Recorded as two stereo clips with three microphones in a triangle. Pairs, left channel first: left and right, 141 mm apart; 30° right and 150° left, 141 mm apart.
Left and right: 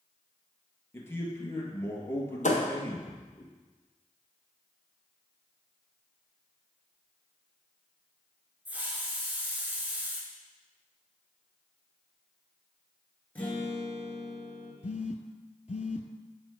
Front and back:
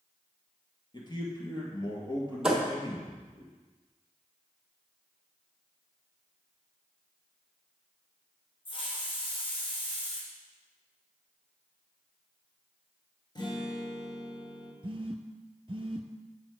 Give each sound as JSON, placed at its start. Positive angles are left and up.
{"t": 0.9, "sound": "a man speaking", "azimuth_deg": 20, "distance_m": 1.9}
{"t": 2.4, "sound": "a thud", "azimuth_deg": 65, "distance_m": 1.5}
{"t": 8.7, "sound": "a hiss", "azimuth_deg": -20, "distance_m": 1.8}
{"t": 13.3, "sound": "a guitar", "azimuth_deg": 15, "distance_m": 1.9}
{"t": 14.8, "sound": "a phone buzzing", "azimuth_deg": 110, "distance_m": 0.5}